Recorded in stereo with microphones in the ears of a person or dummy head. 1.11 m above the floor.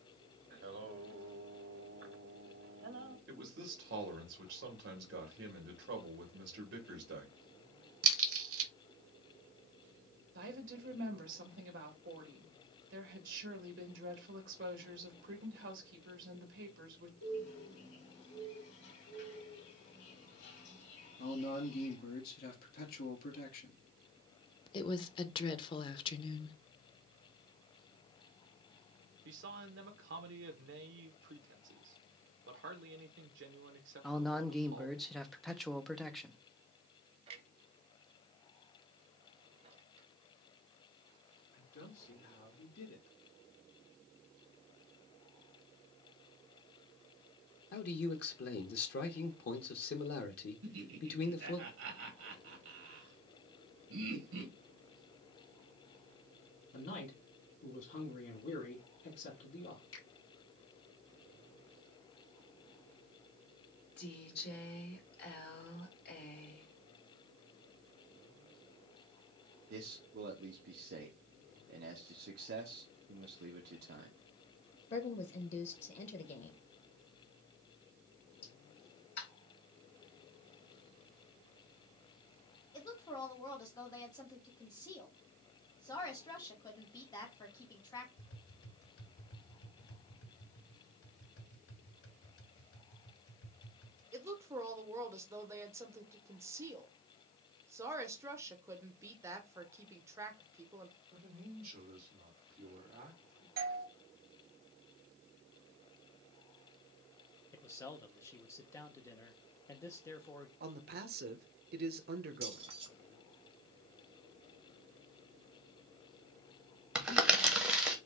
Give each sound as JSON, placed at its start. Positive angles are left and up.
{"t": 0.5, "sound": "singing", "side_deg": -60, "distance_m": 1.8}
{"t": 3.3, "sound": "a man speaking", "side_deg": -60, "distance_m": 1.6}
{"t": 8.0, "sound": "a crack", "side_deg": -80, "distance_m": 0.9}
{"t": 10.3, "sound": "a woman speaking", "side_deg": -60, "distance_m": 1.5}
{"t": 17.2, "sound": "a bird", "side_deg": 70, "distance_m": 2.0}
{"t": 21.2, "sound": "a man speaking", "side_deg": 55, "distance_m": 2.5}
{"t": 24.7, "sound": "a woman speaking", "side_deg": 30, "distance_m": 0.5}
{"t": 29.2, "sound": "a man speaking", "side_deg": -60, "distance_m": 1.0}
{"t": 34.0, "sound": "a man speaking", "side_deg": 0, "distance_m": 0.5}
{"t": 37.3, "sound": "a clunk", "side_deg": -35, "distance_m": 0.9}
{"t": 41.5, "sound": "a man speaking", "side_deg": 65, "distance_m": 2.5}
{"t": 47.7, "sound": "a man speaking", "side_deg": 60, "distance_m": 0.7}
{"t": 50.6, "sound": "laughter", "side_deg": -75, "distance_m": 1.5}
{"t": 56.7, "sound": "a man speaking", "side_deg": 65, "distance_m": 2.0}
{"t": 59.9, "sound": "a finger snap", "side_deg": 85, "distance_m": 2.5}
{"t": 64.0, "sound": "a woman speaking", "side_deg": 65, "distance_m": 1.7}
{"t": 69.7, "sound": "a man speaking", "side_deg": -60, "distance_m": 0.7}
{"t": 74.9, "sound": "a woman speaking", "side_deg": 40, "distance_m": 0.7}
{"t": 78.4, "sound": "a pop", "side_deg": 65, "distance_m": 2.0}
{"t": 82.7, "sound": "a woman speaking", "side_deg": 25, "distance_m": 1.2}
{"t": 88.2, "sound": "tapping", "side_deg": 80, "distance_m": 2.5}
{"t": 94.1, "sound": "a woman speaking", "side_deg": -15, "distance_m": 0.6}
{"t": 101.1, "sound": "a man speaking", "side_deg": -45, "distance_m": 1.7}
{"t": 103.6, "sound": "a doorbell", "side_deg": -50, "distance_m": 1.4}
{"t": 107.5, "sound": "a man speaking", "side_deg": 15, "distance_m": 0.6}
{"t": 110.6, "sound": "a man speaking", "side_deg": -50, "distance_m": 0.7}
{"t": 112.4, "sound": "keys jangling", "side_deg": -35, "distance_m": 0.7}
{"t": 117.0, "sound": "crumpling", "side_deg": -5, "distance_m": 0.8}